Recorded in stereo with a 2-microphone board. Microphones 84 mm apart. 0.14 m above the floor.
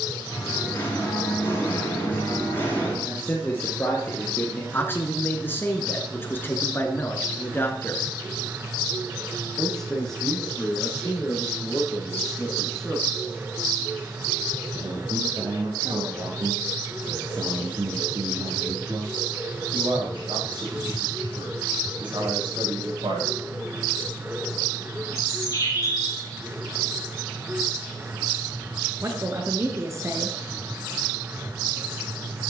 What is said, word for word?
I'm simply surprised at your kidney. Oxington made the same bet, which was taken by Mellick, the doctor. Folks thinks recently I've seen her used to work with me at Smith and Circle. Well, he's the name of counterparty. Someone who's made a few hundred plus. You are the opposite of super. His eyes study the fire. What will Epimetheus say?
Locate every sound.
0.3 s singing: 25° left (ahead or behind), 7.5 m
3.0 s a man speaking: 25° left (ahead or behind), 2.5 m
4.7 s a man speaking: 25° left (ahead or behind), 2 m
9.6 s a man speaking: 5° left (ahead or behind), 7 m
14.7 s a man speaking: 70° right (ahead or behind), 4.5 m
19.7 s a man speaking: 80° right, 8.5 m
25.1 s a bird: 45° left (ahead or behind), 5.5 m
29.0 s a woman speaking: 35° right (ahead or behind), 2 m